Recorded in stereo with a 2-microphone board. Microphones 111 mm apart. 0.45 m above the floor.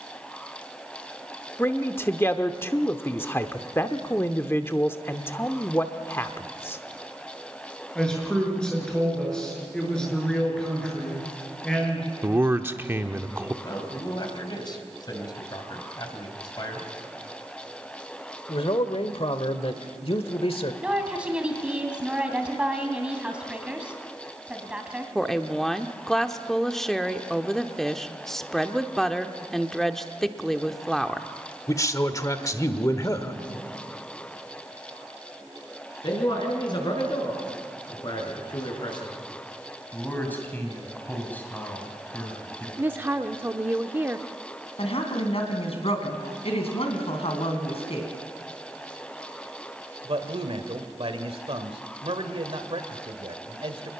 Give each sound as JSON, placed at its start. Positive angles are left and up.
{"t": 1.6, "sound": "a man speaking", "side_deg": 20, "distance_m": 0.9}
{"t": 8.0, "sound": "a man speaking", "side_deg": 5, "distance_m": 7.0}
{"t": 12.2, "sound": "a man speaking", "side_deg": -20, "distance_m": 0.9}
{"t": 13.6, "sound": "a man speaking", "side_deg": 40, "distance_m": 3.5}
{"t": 18.5, "sound": "a man speaking", "side_deg": 60, "distance_m": 1.3}
{"t": 20.8, "sound": "a woman speaking", "side_deg": -10, "distance_m": 3.0}
{"t": 25.1, "sound": "a woman speaking", "side_deg": 5, "distance_m": 0.9}
{"t": 31.7, "sound": "a man speaking", "side_deg": 30, "distance_m": 1.3}
{"t": 36.0, "sound": "a man speaking", "side_deg": 45, "distance_m": 5.5}
{"t": 39.9, "sound": "a man speaking", "side_deg": 15, "distance_m": 3.5}
{"t": 42.8, "sound": "a woman speaking", "side_deg": -20, "distance_m": 0.7}
{"t": 44.8, "sound": "a woman speaking", "side_deg": 65, "distance_m": 3.0}
{"t": 50.0, "sound": "a man speaking", "side_deg": -55, "distance_m": 1.9}